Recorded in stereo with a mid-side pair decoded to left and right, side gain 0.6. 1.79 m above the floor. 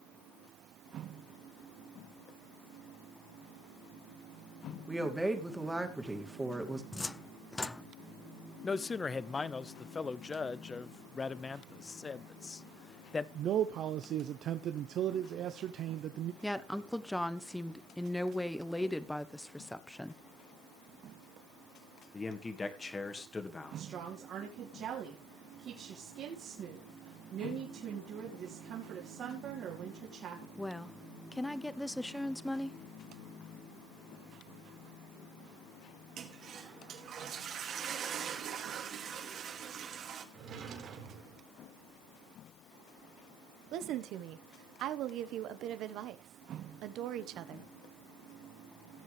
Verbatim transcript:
We obeyed with alacrity, for it was... No sooner had Minos, the fellow judge of Rhadamanthus, said this, that no policy is attempted until it is ascertained that the... Yet Uncle John seemed in no way elated by this reception. The empty deck chair stood about. Strong's arnica jelly keeps your skin smooth. No need to endure the discomfort of sunburn or winter chaff. Well, can I get this assurance money? Listen to me. I will give you a bit of advice. Adore each other.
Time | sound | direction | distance
4.9 | a woman speaking | 10° right | 2.5 m
6.9 | a cupboard door | 15° left | 0.6 m
8.6 | a man speaking | 25° left | 0.7 m
13.3 | a man speaking | 55° right | 0.8 m
16.4 | a woman speaking | 5° left | 1.1 m
22.1 | a man speaking | 25° left | 2 m
23.8 | a woman speaking | 55° right | 3 m
30.6 | a woman speaking | 10° left | 0.8 m
36.2 | a toilet flushing | 55° right | 2.5 m
40.3 | a drawer | 50° right | 4.5 m
43.7 | a woman speaking | 60° right | 1.2 m